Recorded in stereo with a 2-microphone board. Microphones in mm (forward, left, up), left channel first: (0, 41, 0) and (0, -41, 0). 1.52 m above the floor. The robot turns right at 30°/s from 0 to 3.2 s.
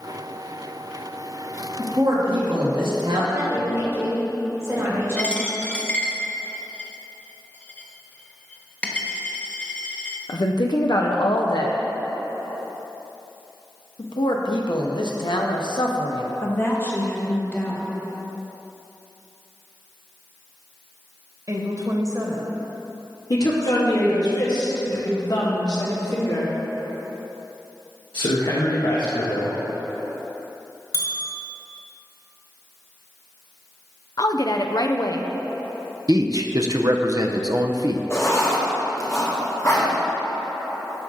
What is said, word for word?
Poor people in this town. I've been thinking about it all day. The poor people in this town are suffering. Of that truth we doubt. April twenty-seventh. He took Thunder's fist with his thumbs and his finger. Sir Henry Baskerville. I'll get at it right away. Each just to represent its own feat.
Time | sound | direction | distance
1.8 | a man speaking | 115° right | 2 m
3.3 | a woman speaking | 35° right (ahead or behind) | 3 m
5.2 | a dropped coin | 15° left (ahead or behind) | 0.8 m
10.3 | a woman speaking | 60° left (ahead or behind) | 0.6 m
14.0 | a man speaking | 70° left (ahead or behind) | 1.1 m
16.4 | a woman speaking | 25° left (ahead or behind) | 1.5 m
21.5 | a woman speaking | 45° right (ahead or behind) | 1.2 m
23.3 | a woman speaking | 60° left (ahead or behind) | 2.5 m
28.1 | a man speaking | 80° left | 1.7 m
30.9 | a bell | 35° left (ahead or behind) | 1.5 m
34.2 | a woman speaking | 50° left (ahead or behind) | 0.6 m
36.1 | a man speaking | 50° right (ahead or behind) | 0.7 m
38.1 | writing | 40° left (ahead or behind) | 1.9 m